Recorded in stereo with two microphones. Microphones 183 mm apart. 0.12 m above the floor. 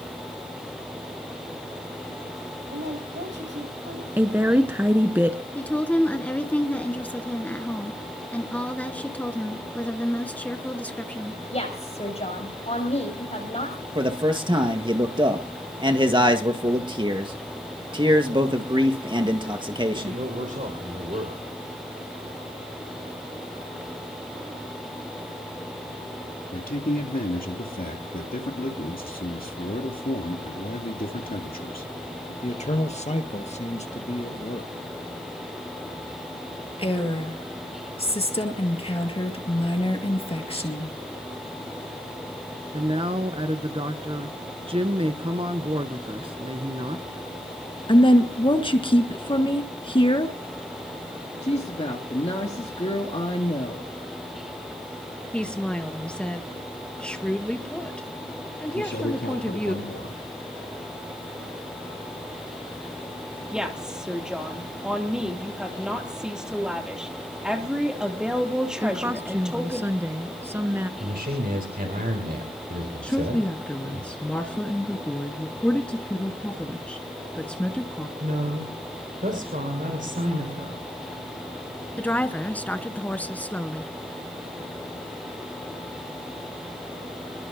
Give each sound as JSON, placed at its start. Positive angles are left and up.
{"t": 2.7, "sound": "a woman speaking", "side_deg": -75, "distance_m": 6.0}
{"t": 4.2, "sound": "a woman speaking", "side_deg": -10, "distance_m": 1.1}
{"t": 5.5, "sound": "a woman speaking", "side_deg": 10, "distance_m": 1.2}
{"t": 11.5, "sound": "a woman speaking", "side_deg": 35, "distance_m": 6.0}
{"t": 13.9, "sound": "a man speaking", "side_deg": -25, "distance_m": 2.0}
{"t": 19.9, "sound": "a man speaking", "side_deg": -45, "distance_m": 5.0}
{"t": 26.5, "sound": "a man speaking", "side_deg": 50, "distance_m": 2.5}
{"t": 32.4, "sound": "a man speaking", "side_deg": 35, "distance_m": 1.8}
{"t": 36.8, "sound": "a woman speaking", "side_deg": 30, "distance_m": 2.0}
{"t": 42.7, "sound": "a man speaking", "side_deg": -30, "distance_m": 1.2}
{"t": 47.9, "sound": "a woman speaking", "side_deg": 25, "distance_m": 1.3}
{"t": 51.4, "sound": "a woman speaking", "side_deg": 35, "distance_m": 2.0}
{"t": 55.3, "sound": "a woman speaking", "side_deg": 5, "distance_m": 2.0}
{"t": 58.8, "sound": "a man speaking", "side_deg": 75, "distance_m": 8.0}
{"t": 63.5, "sound": "a woman speaking", "side_deg": -5, "distance_m": 3.0}
{"t": 68.8, "sound": "a woman speaking", "side_deg": -10, "distance_m": 1.3}
{"t": 71.0, "sound": "a man speaking", "side_deg": -55, "distance_m": 4.0}
{"t": 73.0, "sound": "a woman speaking", "side_deg": 5, "distance_m": 1.6}
{"t": 78.2, "sound": "a woman speaking", "side_deg": -45, "distance_m": 5.5}
{"t": 82.0, "sound": "a woman speaking", "side_deg": 10, "distance_m": 1.1}